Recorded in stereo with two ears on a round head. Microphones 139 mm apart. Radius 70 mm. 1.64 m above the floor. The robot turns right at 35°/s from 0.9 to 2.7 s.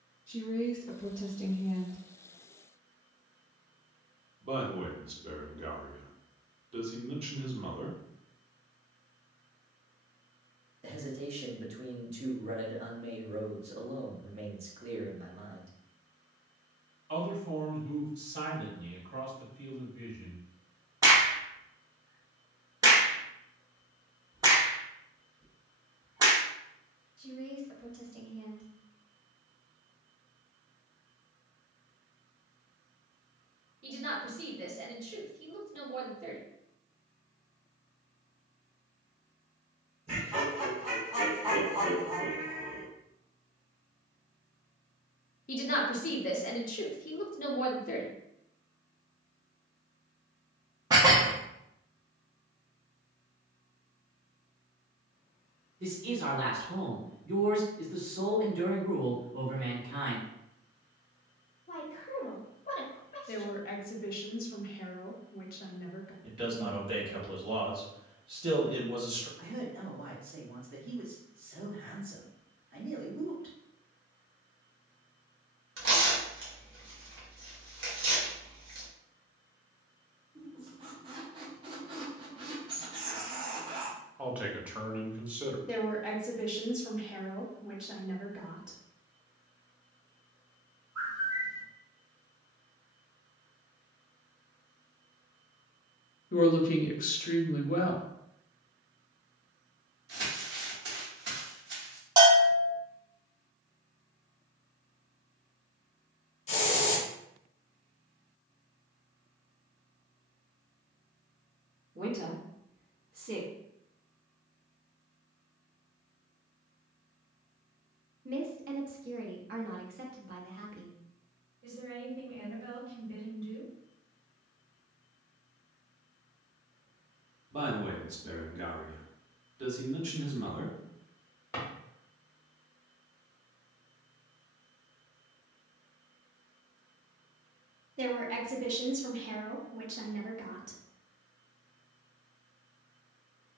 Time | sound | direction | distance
0.3 | a woman speaking | 145° left | 1.6 m
4.4 | a man speaking | 40° right (ahead or behind) | 0.8 m
10.8 | a man speaking | 45° right (ahead or behind) | 0.7 m
17.1 | a man speaking | 80° right | 1.7 m
21.0 | a crack | 25° right (ahead or behind) | 0.6 m
27.2 | a woman speaking | 35° right (ahead or behind) | 1.4 m
33.8 | a woman speaking | 50° right (ahead or behind) | 1.5 m
40.1 | laughter | 40° right (ahead or behind) | 1.1 m
45.5 | a woman speaking | 55° left (ahead or behind) | 0.5 m
50.9 | dishes clattering | 25° right (ahead or behind) | 0.6 m
55.8 | a man speaking | 60° right (ahead or behind) | 1.4 m
61.7 | a woman speaking | 40° left (ahead or behind) | 0.5 m
63.3 | a woman speaking | 60° left (ahead or behind) | 0.6 m
66.2 | a man speaking | 35° right (ahead or behind) | 1.4 m
69.4 | a man speaking | 65° right (ahead or behind) | 1.3 m
75.8 | tearing paper | 70° right (ahead or behind) | 1.3 m
80.3 | a squeak | 35° right (ahead or behind) | 0.7 m
84.2 | a man speaking | 10° right (ahead or behind) | 0.6 m
85.7 | a woman speaking | 5° right (ahead or behind) | 1.0 m
91.0 | a bird | centre (ahead or behind) | 1.3 m
96.3 | a woman speaking | 55° left (ahead or behind) | 0.5 m
100.1 | crumpling | 80° right | 1.0 m
102.2 | a bell | 25° right (ahead or behind) | 1.4 m
106.5 | a hiss | 45° left (ahead or behind) | 0.7 m
112.0 | a woman speaking | 70° right (ahead or behind) | 1.0 m
118.2 | a woman speaking | 60° right (ahead or behind) | 0.8 m
121.6 | a woman speaking | 75° right (ahead or behind) | 1.6 m
127.5 | a man speaking | 50° right (ahead or behind) | 1.1 m
131.5 | a drawer | 20° left (ahead or behind) | 1.1 m
138.0 | a woman speaking | 55° right (ahead or behind) | 0.8 m